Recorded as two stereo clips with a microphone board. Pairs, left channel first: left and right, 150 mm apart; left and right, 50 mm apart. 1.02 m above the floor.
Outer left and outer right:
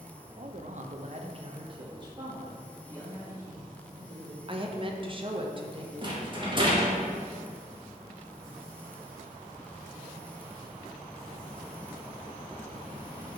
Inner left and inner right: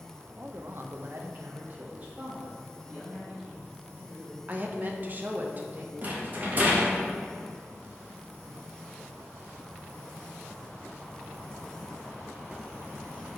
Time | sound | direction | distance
0.4 | a man speaking | 50° right (ahead or behind) | 0.6 m
4.5 | a woman speaking | 35° right (ahead or behind) | 0.8 m
6.0 | a rattle | 35° right (ahead or behind) | 1.3 m